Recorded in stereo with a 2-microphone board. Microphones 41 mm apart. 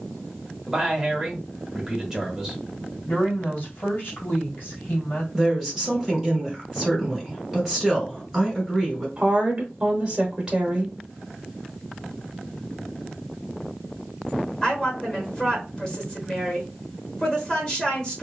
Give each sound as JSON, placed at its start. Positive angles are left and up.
{"t": 0.7, "sound": "a man speaking", "side_deg": -15, "distance_m": 1.0}
{"t": 3.0, "sound": "a woman speaking", "side_deg": 50, "distance_m": 1.9}
{"t": 5.3, "sound": "a woman speaking", "side_deg": -5, "distance_m": 1.1}
{"t": 9.2, "sound": "a woman speaking", "side_deg": -20, "distance_m": 0.8}
{"t": 14.6, "sound": "a woman speaking", "side_deg": 20, "distance_m": 1.2}